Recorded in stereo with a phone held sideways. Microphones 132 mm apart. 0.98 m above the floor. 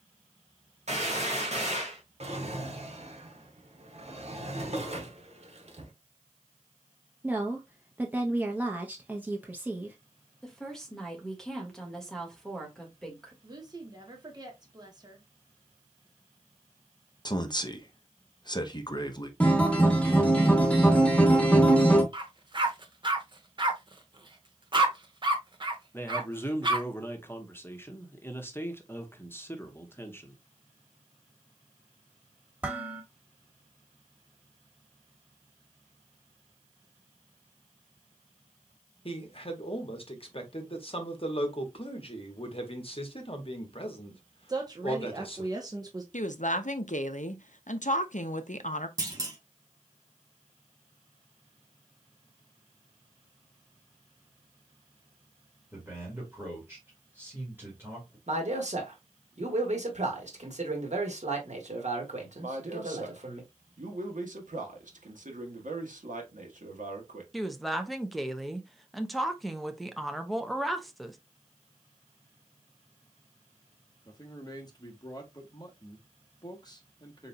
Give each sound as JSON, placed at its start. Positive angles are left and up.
{"t": 0.9, "sound": "a gunshot", "side_deg": -60, "distance_m": 1.9}
{"t": 2.2, "sound": "a drawer", "side_deg": -55, "distance_m": 1.0}
{"t": 7.2, "sound": "a woman speaking", "side_deg": -10, "distance_m": 0.6}
{"t": 10.4, "sound": "a woman speaking", "side_deg": 5, "distance_m": 1.4}
{"t": 13.4, "sound": "a woman speaking", "side_deg": -30, "distance_m": 1.2}
{"t": 17.2, "sound": "a man speaking", "side_deg": 35, "distance_m": 0.7}
{"t": 19.4, "sound": "a guitar", "side_deg": 10, "distance_m": 0.9}
{"t": 22.1, "sound": "a dog barking", "side_deg": -40, "distance_m": 0.7}
{"t": 25.9, "sound": "a man speaking", "side_deg": 20, "distance_m": 0.8}
{"t": 32.6, "sound": "dishes clattering", "side_deg": -10, "distance_m": 1.1}
{"t": 39.0, "sound": "a man speaking", "side_deg": 45, "distance_m": 0.9}
{"t": 44.5, "sound": "a woman speaking", "side_deg": -30, "distance_m": 0.7}
{"t": 46.1, "sound": "a woman speaking", "side_deg": 70, "distance_m": 0.6}
{"t": 49.0, "sound": "a clunk", "side_deg": -25, "distance_m": 1.1}
{"t": 55.7, "sound": "a man speaking", "side_deg": -15, "distance_m": 1.9}
{"t": 58.3, "sound": "a man speaking", "side_deg": -60, "distance_m": 1.4}
{"t": 62.4, "sound": "a man speaking", "side_deg": -80, "distance_m": 1.2}
{"t": 67.3, "sound": "a woman speaking", "side_deg": 0, "distance_m": 0.5}
{"t": 74.0, "sound": "a man speaking", "side_deg": 30, "distance_m": 1.0}